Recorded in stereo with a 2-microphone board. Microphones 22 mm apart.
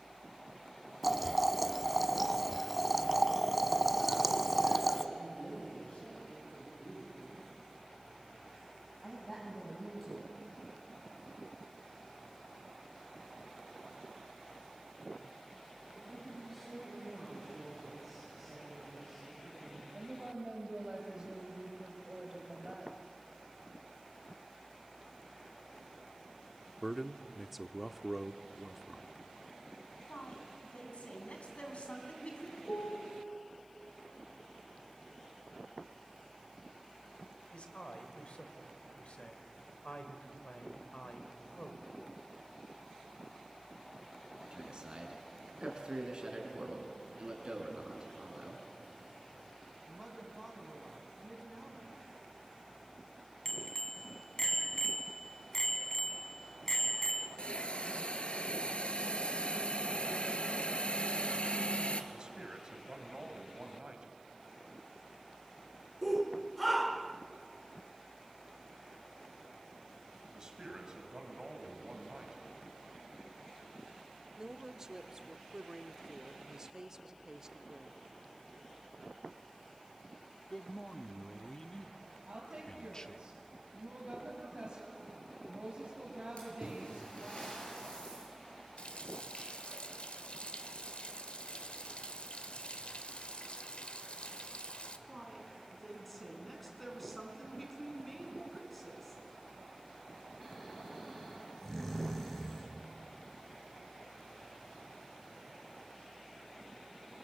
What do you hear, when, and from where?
1.0 s boiling: 5° right (ahead or behind), 1.2 m
5.2 s a man speaking: 55° left (ahead or behind), 9 m
9.0 s a woman speaking: 10° left (ahead or behind), 3.5 m
15.9 s a woman speaking: centre (ahead or behind), 9 m
19.9 s a woman speaking: 35° right (ahead or behind), 2.5 m
26.8 s a man speaking: 10° right (ahead or behind), 0.7 m
30.1 s a woman speaking: 65° left (ahead or behind), 4 m
32.6 s a piano: 85° left, 3 m
37.5 s a man speaking: 55° left (ahead or behind), 2.5 m
44.4 s a man speaking: 40° right (ahead or behind), 4.5 m
49.9 s a man speaking: centre (ahead or behind), 3.5 m
53.5 s a bicycle bell: 20° left (ahead or behind), 2.5 m
57.4 s a hiss: 60° left (ahead or behind), 1.4 m
62.1 s a man speaking: 40° right (ahead or behind), 3 m
66.0 s a shout: centre (ahead or behind), 1.2 m
70.3 s a man speaking: 30° right (ahead or behind), 3.5 m
74.4 s a woman speaking: 30° right (ahead or behind), 0.9 m
80.5 s a man speaking: 25° left (ahead or behind), 0.8 m
82.3 s a woman speaking: 55° right (ahead or behind), 3 m
86.4 s a splash: 55° left (ahead or behind), 7.5 m
88.8 s a running tap: 55° left (ahead or behind), 1.1 m
95.1 s a woman speaking: 5° left (ahead or behind), 4.5 m
100.4 s snoring: 15° left (ahead or behind), 4.5 m